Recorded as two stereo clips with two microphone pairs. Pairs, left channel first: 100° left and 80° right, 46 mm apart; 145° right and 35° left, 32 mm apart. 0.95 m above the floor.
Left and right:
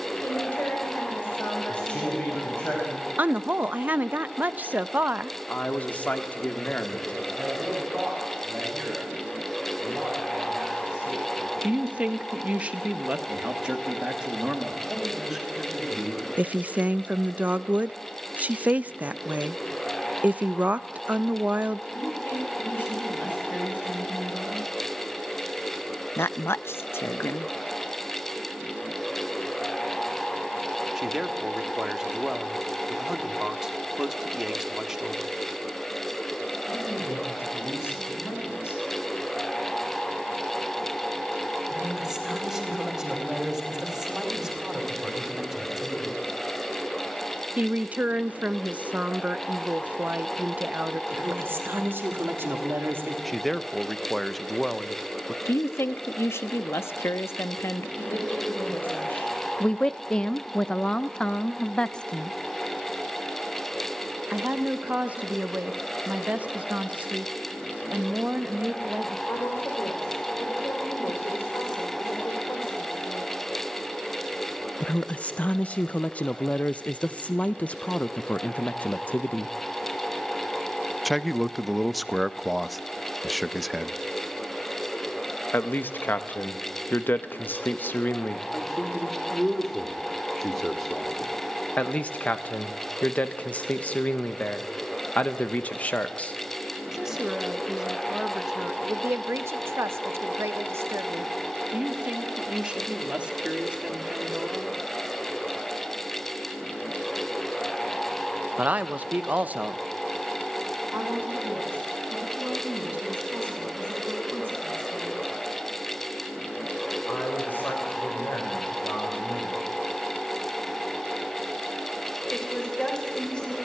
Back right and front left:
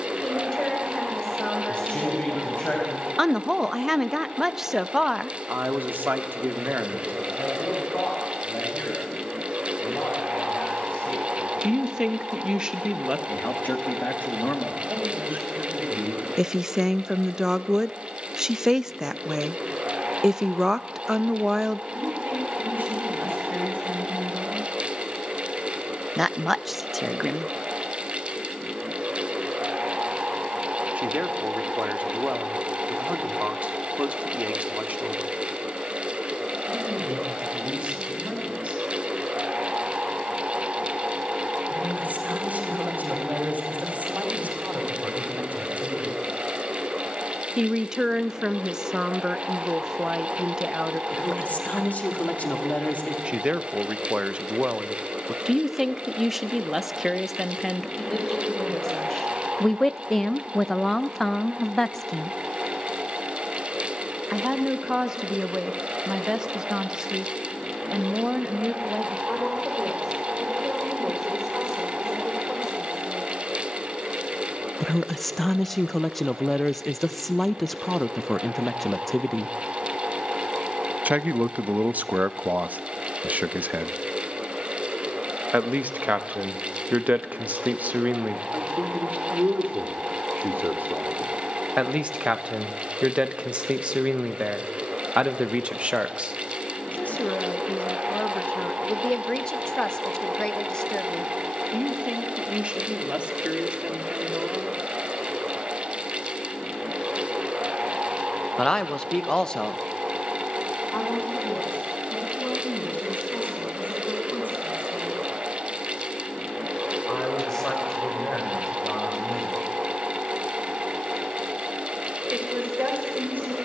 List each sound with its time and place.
0.2 s a woman speaking: 145° left, 6.5 m
1.7 s a man speaking: 165° left, 4.5 m
3.2 s a woman speaking: 40° right, 0.7 m
5.5 s a man speaking: 45° left, 1.9 m
7.4 s a man speaking: 150° right, 6.5 m
11.6 s a woman speaking: 25° right, 1.2 m
13.3 s a man speaking: 150° right, 2 m
14.9 s a man speaking: 5° left, 4.5 m
16.4 s a woman speaking: 35° right, 0.5 m
21.9 s a woman speaking: 55° left, 8.5 m
26.2 s a woman speaking: 115° left, 0.5 m
30.9 s a man speaking: 5° right, 1.7 m
36.7 s a man speaking: 80° left, 7.5 m
41.7 s a woman speaking: straight ahead, 4 m
47.6 s a woman speaking: 30° right, 0.6 m
51.1 s a woman speaking: 115° right, 2.5 m
53.2 s a man speaking: 15° left, 0.7 m
55.5 s a woman speaking: 115° left, 1.0 m
58.0 s a woman speaking: 145° left, 4.5 m
59.6 s a woman speaking: 150° left, 0.6 m
64.3 s a woman speaking: 30° right, 1.4 m
69.3 s a woman speaking: 95° left, 3.5 m
74.8 s a woman speaking: 135° left, 0.5 m
81.0 s a man speaking: 10° left, 0.5 m
85.5 s a man speaking: 60° left, 1.0 m
88.5 s a man speaking: 15° left, 2.5 m
91.8 s a man speaking: 65° left, 1.1 m
96.9 s a woman speaking: 160° right, 1.3 m
98.8 s a woman speaking: 90° right, 1.2 m
101.7 s a woman speaking: 15° right, 2 m
108.6 s a man speaking: 100° right, 0.9 m
110.9 s a woman speaking: 135° right, 7.5 m
117.1 s a man speaking: 145° left, 4.5 m
122.3 s a woman speaking: 25° left, 4 m